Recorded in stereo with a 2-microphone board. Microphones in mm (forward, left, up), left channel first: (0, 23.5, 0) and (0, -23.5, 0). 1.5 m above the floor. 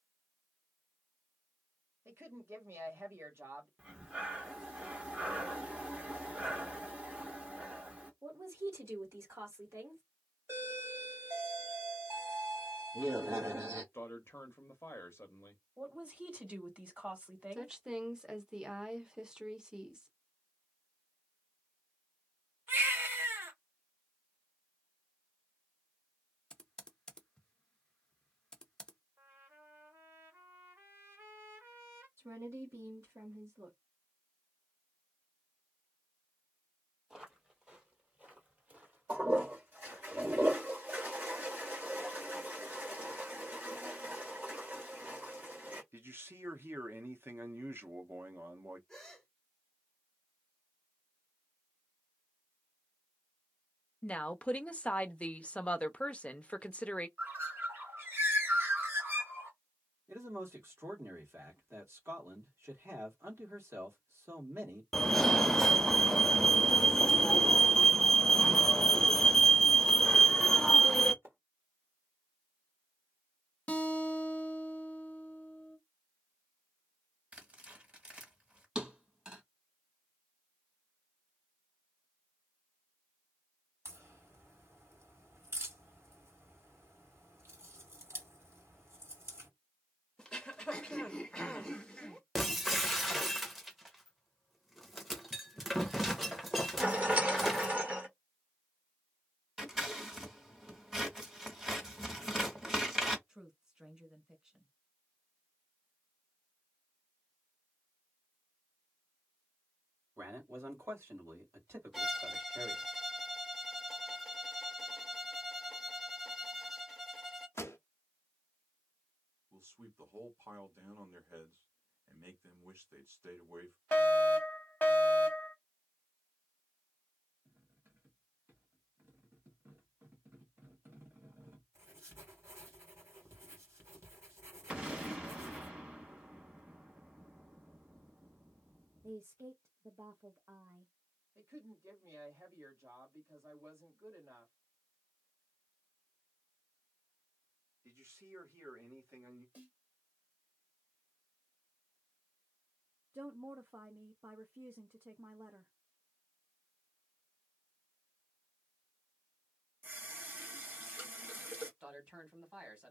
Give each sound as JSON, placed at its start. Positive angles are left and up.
{"t": 2.0, "sound": "a woman speaking", "side_deg": -55, "distance_m": 1.4}
{"t": 3.8, "sound": "breathing", "side_deg": -30, "distance_m": 1.2}
{"t": 8.2, "sound": "a woman speaking", "side_deg": -75, "distance_m": 1.9}
{"t": 10.5, "sound": "a doorbell", "side_deg": -70, "distance_m": 2.0}
{"t": 13.9, "sound": "a man speaking", "side_deg": 65, "distance_m": 0.6}
{"t": 15.8, "sound": "a woman speaking", "side_deg": -30, "distance_m": 1.4}
{"t": 17.5, "sound": "a woman speaking", "side_deg": -15, "distance_m": 0.8}
{"t": 22.7, "sound": "a baby crying", "side_deg": -50, "distance_m": 1.2}
{"t": 26.5, "sound": "typing on a keyboard", "side_deg": 15, "distance_m": 0.5}
{"t": 29.2, "sound": "a trumpet", "side_deg": -65, "distance_m": 2.0}
{"t": 32.2, "sound": "a woman speaking", "side_deg": -75, "distance_m": 1.6}
{"t": 37.1, "sound": "footsteps", "side_deg": -10, "distance_m": 1.9}
{"t": 39.1, "sound": "a toilet flushing", "side_deg": -45, "distance_m": 1.7}
{"t": 45.9, "sound": "a man speaking", "side_deg": -55, "distance_m": 0.8}
{"t": 48.9, "sound": "a gasp", "side_deg": 10, "distance_m": 1.3}
{"t": 54.0, "sound": "a woman speaking", "side_deg": 25, "distance_m": 0.5}
{"t": 57.2, "sound": "a bird", "side_deg": -55, "distance_m": 1.4}
{"t": 60.1, "sound": "a man speaking", "side_deg": -65, "distance_m": 1.7}
{"t": 64.9, "sound": "a fire alarm", "side_deg": 10, "distance_m": 0.5}
{"t": 71.2, "sound": "a splash", "side_deg": -60, "distance_m": 1.3}
{"t": 73.7, "sound": "a guitar", "side_deg": 25, "distance_m": 0.6}
{"t": 77.3, "sound": "tearing paper", "side_deg": -30, "distance_m": 1.5}
{"t": 78.8, "sound": "a thud", "side_deg": -20, "distance_m": 1.8}
{"t": 83.8, "sound": "a crack", "side_deg": -70, "distance_m": 2.5}
{"t": 90.2, "sound": "throat clearing", "side_deg": 15, "distance_m": 0.9}
{"t": 92.3, "sound": "breaking glass", "side_deg": 0, "distance_m": 0.8}
{"t": 96.8, "sound": "a rattle", "side_deg": -30, "distance_m": 1.2}
{"t": 99.6, "sound": "scissors", "side_deg": -10, "distance_m": 1.5}
{"t": 103.3, "sound": "a woman speaking", "side_deg": -15, "distance_m": 1.6}
{"t": 110.2, "sound": "a man speaking", "side_deg": -75, "distance_m": 1.9}
{"t": 111.9, "sound": "a violin", "side_deg": -5, "distance_m": 0.7}
{"t": 117.6, "sound": "a pop", "side_deg": 65, "distance_m": 0.5}
{"t": 119.5, "sound": "a man speaking", "side_deg": -60, "distance_m": 1.5}
{"t": 123.9, "sound": "a fire alarm", "side_deg": 35, "distance_m": 0.9}
{"t": 127.5, "sound": "cutlery clinking", "side_deg": -50, "distance_m": 1.1}
{"t": 131.8, "sound": "writing", "side_deg": -80, "distance_m": 2.0}
{"t": 134.7, "sound": "an explosion", "side_deg": -25, "distance_m": 1.6}
{"t": 139.0, "sound": "a woman speaking", "side_deg": -65, "distance_m": 0.6}
{"t": 141.3, "sound": "a woman speaking", "side_deg": -70, "distance_m": 2.0}
{"t": 147.8, "sound": "a man speaking", "side_deg": -75, "distance_m": 1.8}
{"t": 149.6, "sound": "a snare drum", "side_deg": -40, "distance_m": 2.0}
{"t": 153.1, "sound": "a woman speaking", "side_deg": -50, "distance_m": 0.6}
{"t": 159.8, "sound": "a running tap", "side_deg": -45, "distance_m": 1.3}
{"t": 161.8, "sound": "a man speaking", "side_deg": -30, "distance_m": 1.5}